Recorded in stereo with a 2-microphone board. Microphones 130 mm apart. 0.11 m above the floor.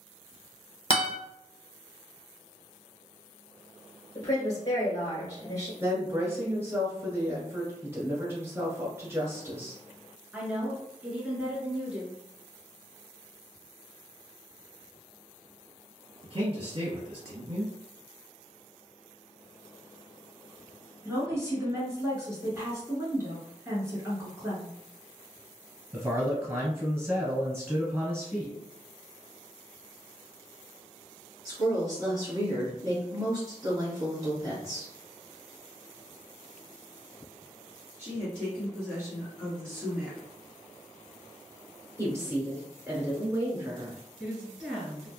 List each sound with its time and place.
0.9 s a guitar: 35° left (ahead or behind), 1.3 m
4.2 s a woman speaking: 25° left (ahead or behind), 1.6 m
5.8 s a woman speaking: 20° right (ahead or behind), 1.1 m
10.3 s a woman speaking: 10° right (ahead or behind), 1.4 m
16.2 s a man speaking: 40° right (ahead or behind), 2.0 m
21.1 s a woman speaking: 20° right (ahead or behind), 1.2 m
25.9 s a man speaking: 15° right (ahead or behind), 1.3 m
31.4 s a woman speaking: 25° right (ahead or behind), 1.6 m
38.0 s a woman speaking: 20° right (ahead or behind), 1.8 m
42.0 s a woman speaking: 20° right (ahead or behind), 1.1 m
44.2 s a woman speaking: 5° right (ahead or behind), 1.8 m